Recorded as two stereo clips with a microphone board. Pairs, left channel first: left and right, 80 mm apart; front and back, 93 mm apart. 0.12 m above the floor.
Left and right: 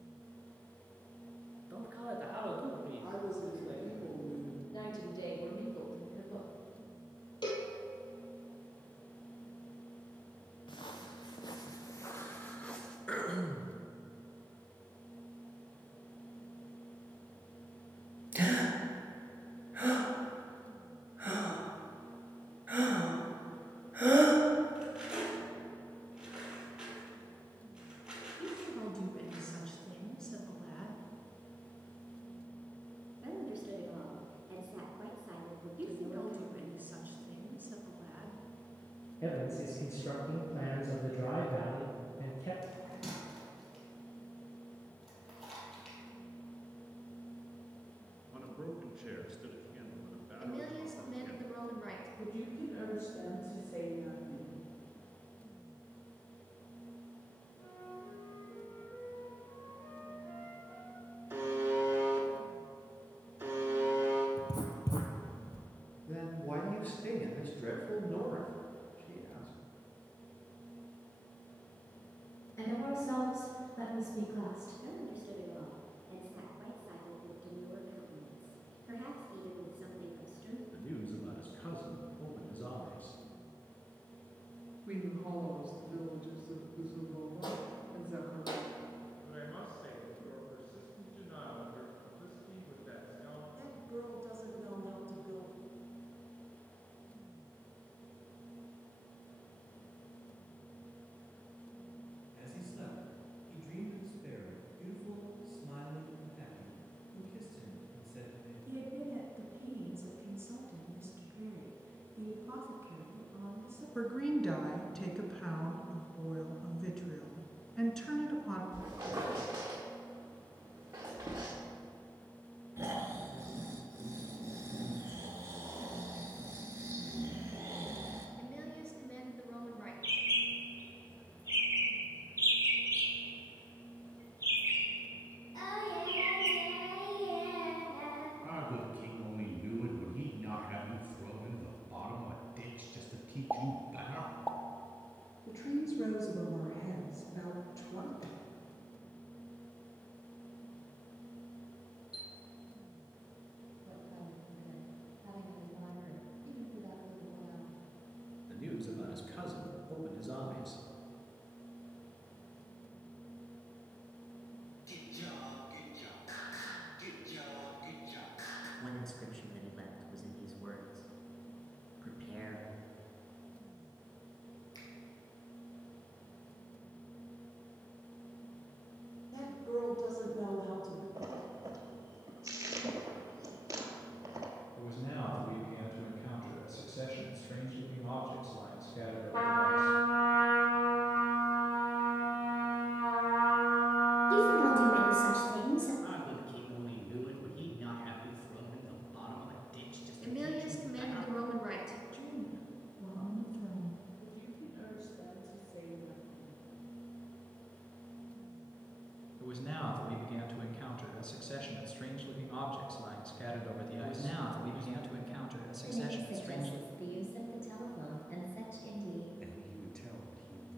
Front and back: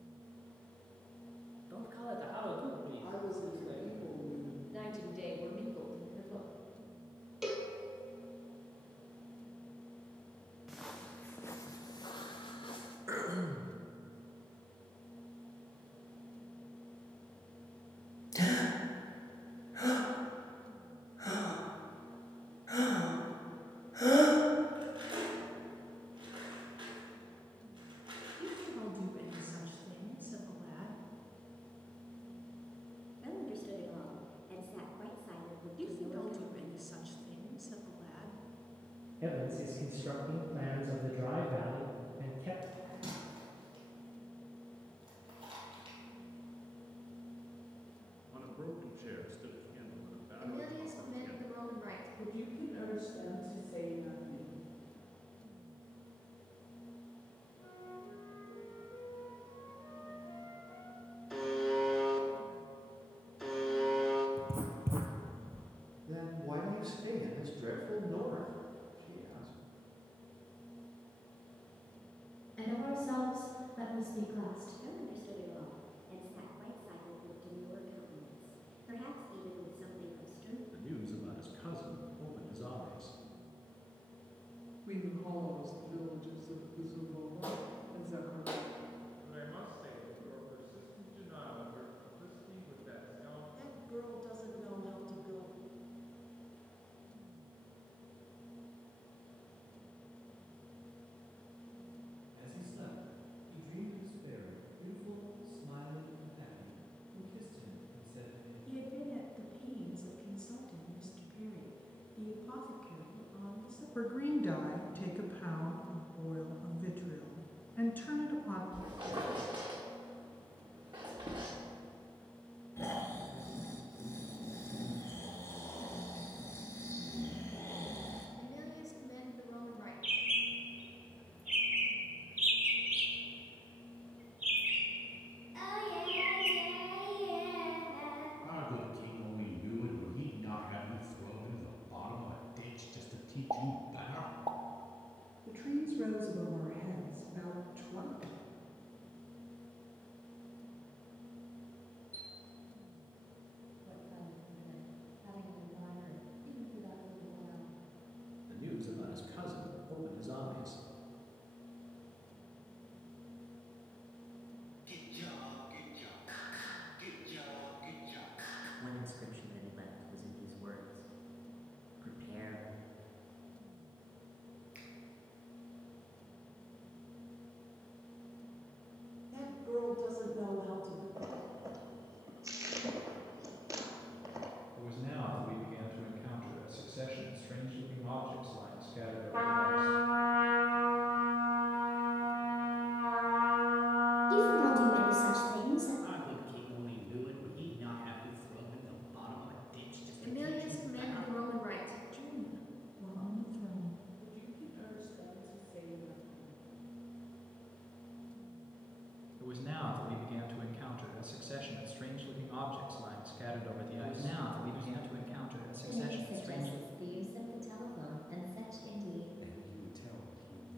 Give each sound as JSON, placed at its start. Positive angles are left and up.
{"t": 1.7, "sound": "a man speaking", "azimuth_deg": -130, "distance_m": 1.3}
{"t": 3.0, "sound": "a woman speaking", "azimuth_deg": 50, "distance_m": 3.0}
{"t": 4.7, "sound": "a woman speaking", "azimuth_deg": 95, "distance_m": 2.5}
{"t": 7.4, "sound": "a cowbell", "azimuth_deg": 95, "distance_m": 1.6}
{"t": 10.7, "sound": "footsteps", "azimuth_deg": 90, "distance_m": 1.1}
{"t": 13.1, "sound": "throat clearing", "azimuth_deg": 155, "distance_m": 1.0}
{"t": 18.3, "sound": "a gasp", "azimuth_deg": -30, "distance_m": 1.5}
{"t": 24.8, "sound": "cutlery clinking", "azimuth_deg": -165, "distance_m": 2.0}
{"t": 28.4, "sound": "a woman speaking", "azimuth_deg": 155, "distance_m": 1.4}
{"t": 33.2, "sound": "a woman speaking", "azimuth_deg": -65, "distance_m": 1.3}
{"t": 35.8, "sound": "a woman speaking", "azimuth_deg": -90, "distance_m": 1.2}
{"t": 39.2, "sound": "a man speaking", "azimuth_deg": 125, "distance_m": 1.5}
{"t": 42.6, "sound": "a bell", "azimuth_deg": 175, "distance_m": 3.0}
{"t": 48.3, "sound": "a man speaking", "azimuth_deg": -160, "distance_m": 1.1}
{"t": 50.4, "sound": "a woman speaking", "azimuth_deg": 175, "distance_m": 1.3}
{"t": 52.2, "sound": "a woman speaking", "azimuth_deg": 40, "distance_m": 2.5}
{"t": 57.6, "sound": "a flute", "azimuth_deg": 35, "distance_m": 1.9}
{"t": 61.3, "sound": "a buzzer", "azimuth_deg": -85, "distance_m": 1.1}
{"t": 64.4, "sound": "writing", "azimuth_deg": 120, "distance_m": 0.8}
{"t": 66.1, "sound": "a man speaking", "azimuth_deg": 155, "distance_m": 2.0}
{"t": 72.6, "sound": "a woman speaking", "azimuth_deg": 70, "distance_m": 2.0}
{"t": 74.8, "sound": "a woman speaking", "azimuth_deg": -130, "distance_m": 1.4}
{"t": 80.7, "sound": "a man speaking", "azimuth_deg": 75, "distance_m": 1.1}
{"t": 84.9, "sound": "a woman speaking", "azimuth_deg": -155, "distance_m": 1.8}
{"t": 87.4, "sound": "a gunshot", "azimuth_deg": 70, "distance_m": 1.4}
{"t": 89.2, "sound": "a woman speaking", "azimuth_deg": 140, "distance_m": 1.4}
{"t": 93.6, "sound": "a woman speaking", "azimuth_deg": -75, "distance_m": 1.5}
{"t": 102.3, "sound": "a man speaking", "azimuth_deg": 180, "distance_m": 2.5}
{"t": 108.7, "sound": "a woman speaking", "azimuth_deg": -75, "distance_m": 1.8}
{"t": 114.0, "sound": "a woman speaking", "azimuth_deg": 20, "distance_m": 1.1}
{"t": 118.7, "sound": "a squeak", "azimuth_deg": -145, "distance_m": 1.7}
{"t": 122.8, "sound": "snoring", "azimuth_deg": -50, "distance_m": 1.1}
{"t": 128.4, "sound": "a woman speaking", "azimuth_deg": 25, "distance_m": 1.5}
{"t": 130.0, "sound": "a bird", "azimuth_deg": -125, "distance_m": 1.5}
{"t": 135.5, "sound": "singing", "azimuth_deg": 90, "distance_m": 3.0}
{"t": 138.4, "sound": "a man speaking", "azimuth_deg": -30, "distance_m": 1.6}
{"t": 143.5, "sound": "a pop", "azimuth_deg": 170, "distance_m": 0.7}
{"t": 145.5, "sound": "a woman speaking", "azimuth_deg": 120, "distance_m": 2.0}
{"t": 148.2, "sound": "a microwave", "azimuth_deg": 105, "distance_m": 1.6}
{"t": 152.1, "sound": "a chime", "azimuth_deg": 70, "distance_m": 1.6}
{"t": 153.8, "sound": "a woman speaking", "azimuth_deg": -130, "distance_m": 2.0}
{"t": 158.5, "sound": "a man speaking", "azimuth_deg": 180, "distance_m": 1.6}
{"t": 164.9, "sound": "singing", "azimuth_deg": 65, "distance_m": 1.5}
{"t": 168.8, "sound": "a man speaking", "azimuth_deg": 170, "distance_m": 1.4}
{"t": 174.7, "sound": "a finger snap", "azimuth_deg": 105, "distance_m": 2.5}
{"t": 179.3, "sound": "a woman speaking", "azimuth_deg": 125, "distance_m": 3.0}
{"t": 181.2, "sound": "a splash", "azimuth_deg": -130, "distance_m": 1.0}
{"t": 184.8, "sound": "a man speaking", "azimuth_deg": 110, "distance_m": 1.6}
{"t": 189.3, "sound": "a trumpet", "azimuth_deg": 125, "distance_m": 2.5}
{"t": 194.3, "sound": "a woman speaking", "azimuth_deg": 25, "distance_m": 2.5}
{"t": 196.0, "sound": "a man speaking", "azimuth_deg": 150, "distance_m": 1.8}
{"t": 200.2, "sound": "a woman speaking", "azimuth_deg": -25, "distance_m": 1.2}
{"t": 202.1, "sound": "a woman speaking", "azimuth_deg": 65, "distance_m": 1.4}
{"t": 204.2, "sound": "a woman speaking", "azimuth_deg": 65, "distance_m": 2.5}
{"t": 209.4, "sound": "a man speaking", "azimuth_deg": 140, "distance_m": 1.1}
{"t": 214.0, "sound": "a man speaking", "azimuth_deg": -175, "distance_m": 1.3}
{"t": 215.8, "sound": "a woman speaking", "azimuth_deg": 140, "distance_m": 1.9}
{"t": 219.4, "sound": "a man speaking", "azimuth_deg": 10, "distance_m": 1.6}